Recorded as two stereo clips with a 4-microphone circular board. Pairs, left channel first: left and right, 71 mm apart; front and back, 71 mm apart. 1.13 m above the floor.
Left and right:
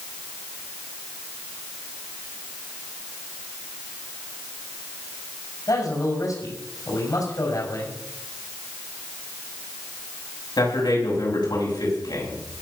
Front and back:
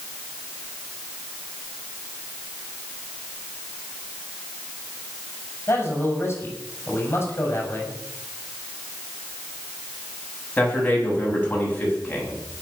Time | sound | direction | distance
5.7 | a man speaking | 55° left | 6.5 m
10.6 | a man speaking | 70° left | 8 m